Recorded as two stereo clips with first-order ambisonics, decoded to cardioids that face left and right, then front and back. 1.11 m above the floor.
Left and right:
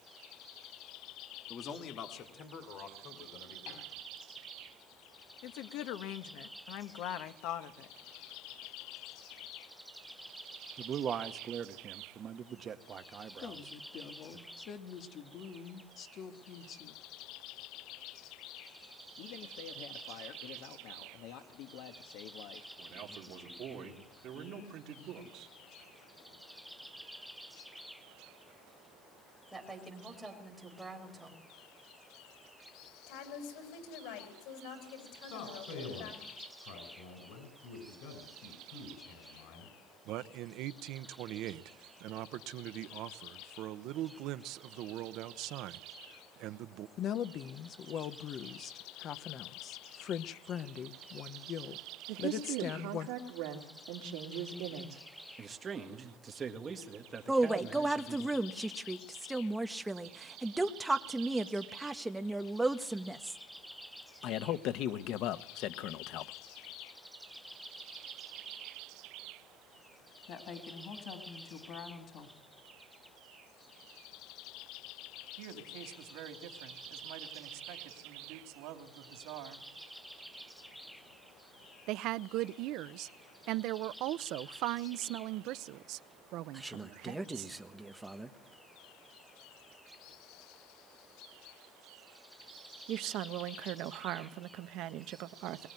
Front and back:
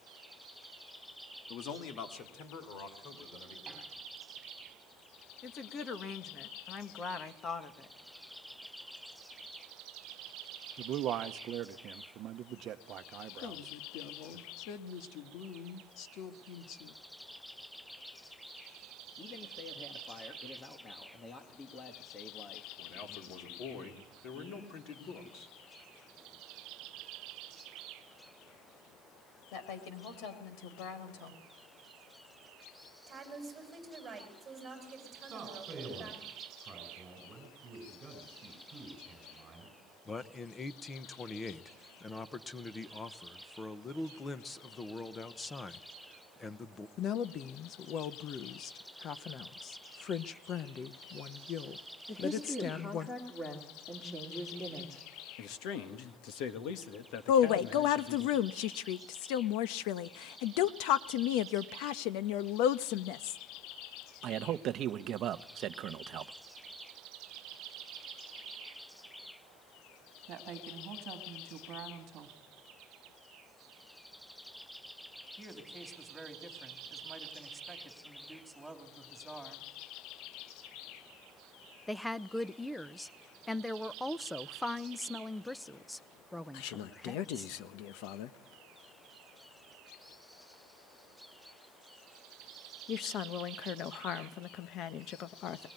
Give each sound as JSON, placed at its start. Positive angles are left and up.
{"t": 1.5, "sound": "a man speaking", "azimuth_deg": 30, "distance_m": 1.5}
{"t": 3.7, "sound": "a piano", "azimuth_deg": 115, "distance_m": 6.5}
{"t": 5.4, "sound": "a woman speaking", "azimuth_deg": 65, "distance_m": 1.3}
{"t": 10.8, "sound": "a man speaking", "azimuth_deg": -145, "distance_m": 0.9}
{"t": 13.4, "sound": "a woman speaking", "azimuth_deg": 40, "distance_m": 1.6}
{"t": 19.2, "sound": "a man speaking", "azimuth_deg": 70, "distance_m": 1.6}
{"t": 22.8, "sound": "a man speaking", "azimuth_deg": -45, "distance_m": 4.0}
{"t": 29.5, "sound": "a woman speaking", "azimuth_deg": 0, "distance_m": 4.5}
{"t": 33.1, "sound": "a woman speaking", "azimuth_deg": 105, "distance_m": 6.5}
{"t": 35.3, "sound": "a man speaking", "azimuth_deg": 115, "distance_m": 5.5}
{"t": 40.0, "sound": "a man speaking", "azimuth_deg": -70, "distance_m": 0.8}
{"t": 47.0, "sound": "a woman speaking", "azimuth_deg": 45, "distance_m": 0.9}
{"t": 52.1, "sound": "a woman speaking", "azimuth_deg": -75, "distance_m": 3.0}
{"t": 55.4, "sound": "a man speaking", "azimuth_deg": -20, "distance_m": 1.8}
{"t": 57.3, "sound": "a woman speaking", "azimuth_deg": -5, "distance_m": 0.9}
{"t": 64.2, "sound": "a man speaking", "azimuth_deg": 130, "distance_m": 0.8}
{"t": 70.3, "sound": "a woman speaking", "azimuth_deg": 135, "distance_m": 2.5}
{"t": 75.4, "sound": "a man speaking", "azimuth_deg": -100, "distance_m": 2.5}
{"t": 81.9, "sound": "a woman speaking", "azimuth_deg": -85, "distance_m": 0.6}
{"t": 86.5, "sound": "a man speaking", "azimuth_deg": -5, "distance_m": 1.2}
{"t": 92.9, "sound": "a woman speaking", "azimuth_deg": -50, "distance_m": 0.8}